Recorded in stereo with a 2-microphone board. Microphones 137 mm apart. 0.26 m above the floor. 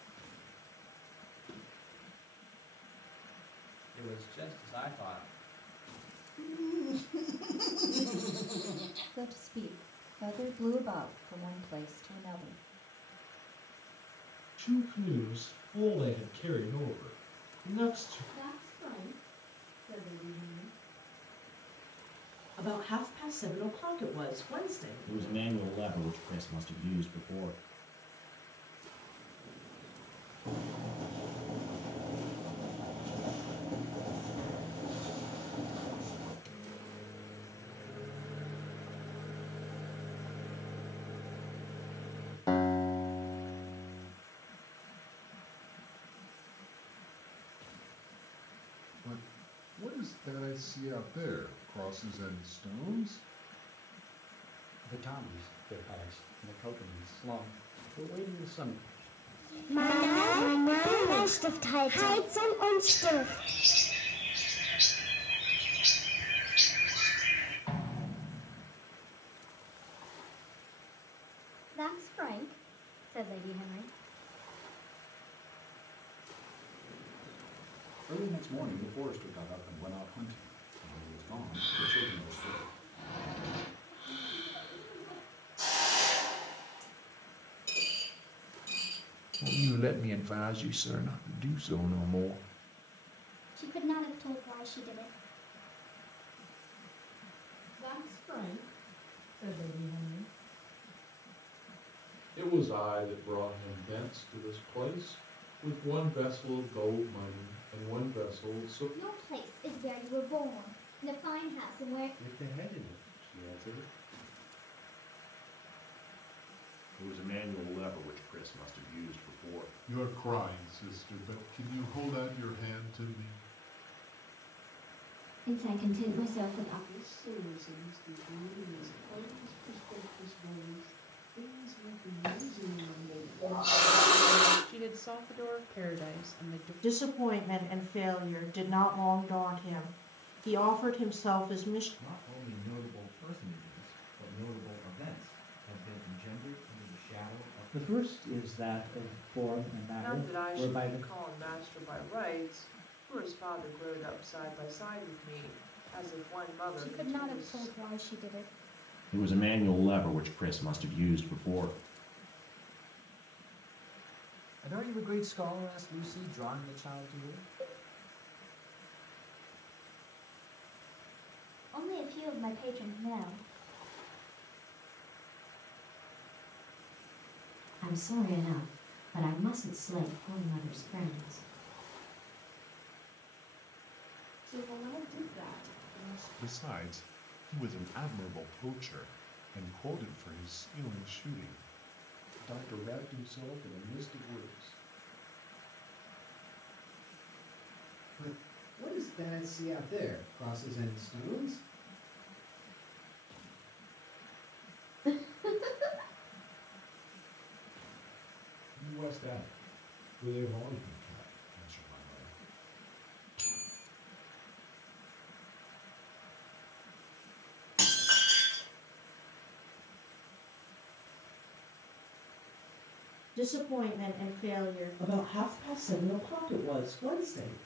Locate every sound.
1.4 s a drawer: 50° left (ahead or behind), 4 m
3.9 s a man speaking: 40° left (ahead or behind), 1.9 m
6.4 s laughter: 50° left (ahead or behind), 3.5 m
9.2 s a woman speaking: 30° right (ahead or behind), 1.1 m
14.6 s a man speaking: 55° left (ahead or behind), 3.5 m
18.3 s a woman speaking: 45° right (ahead or behind), 3.5 m
22.6 s a woman speaking: 10° right (ahead or behind), 5 m
25.1 s a man speaking: 65° right (ahead or behind), 6.5 m
30.4 s boiling: 40° right (ahead or behind), 4 m
36.5 s a microwave: centre (ahead or behind), 1.2 m
42.5 s a guitar: 30° left (ahead or behind), 1.2 m
49.0 s a man speaking: 30° right (ahead or behind), 1.0 m
54.9 s a man speaking: 5° left (ahead or behind), 1.4 m
58.9 s a cupboard door: 15° left (ahead or behind), 0.5 m
62.9 s a bird: 60° right (ahead or behind), 6 m
67.7 s an explosion: 35° left (ahead or behind), 1.4 m
71.8 s a woman speaking: 15° right (ahead or behind), 1.1 m
78.1 s a man speaking: 25° right (ahead or behind), 2.5 m
81.5 s breathing: 55° left (ahead or behind), 2.0 m
85.6 s a hiss: 30° right (ahead or behind), 5 m
87.7 s a dropped coin: 20° left (ahead or behind), 4 m
89.4 s a man speaking: 5° right (ahead or behind), 0.9 m
93.6 s a woman speaking: 55° left (ahead or behind), 2.5 m
97.8 s a woman speaking: 5° left (ahead or behind), 4 m
102.4 s a man speaking: 40° right (ahead or behind), 4.5 m
109.0 s a woman speaking: 55° left (ahead or behind), 2.5 m
112.2 s a man speaking: 65° left (ahead or behind), 3 m
117.0 s a man speaking: 15° left (ahead or behind), 2 m
119.9 s a man speaking: 35° left (ahead or behind), 2 m
125.5 s a woman speaking: 65° right (ahead or behind), 5 m
126.9 s a woman speaking: 50° right (ahead or behind), 5.5 m
132.2 s a running tap: 45° left (ahead or behind), 4.5 m
134.7 s a woman speaking: 5° left (ahead or behind), 1.0 m
136.8 s a woman speaking: 55° left (ahead or behind), 1.7 m
142.0 s a man speaking: 65° right (ahead or behind), 5.5 m
147.7 s a man speaking: 30° right (ahead or behind), 1.4 m
150.0 s a woman speaking: 20° left (ahead or behind), 2 m
156.8 s a woman speaking: 20° right (ahead or behind), 1.2 m
159.1 s a man speaking: 45° left (ahead or behind), 1.2 m
164.6 s a man speaking: 30° right (ahead or behind), 1.2 m
167.6 s a cowbell: 30° right (ahead or behind), 0.9 m
171.7 s a woman speaking: 35° right (ahead or behind), 1.4 m
177.8 s a woman speaking: 30° right (ahead or behind), 6 m
184.5 s a woman speaking: 10° right (ahead or behind), 5.5 m
186.4 s a man speaking: centre (ahead or behind), 1.0 m
192.4 s a man speaking: 5° left (ahead or behind), 1.4 m
198.2 s a man speaking: 30° left (ahead or behind), 3.5 m
205.1 s a giggle: 25° right (ahead or behind), 5 m
208.8 s a man speaking: 65° right (ahead or behind), 3.5 m
213.4 s a bell: 55° right (ahead or behind), 3.5 m
217.8 s dishes clattering: 25° right (ahead or behind), 2.5 m
223.4 s a woman speaking: 60° left (ahead or behind), 3.5 m
225.0 s a woman speaking: 65° right (ahead or behind), 4.5 m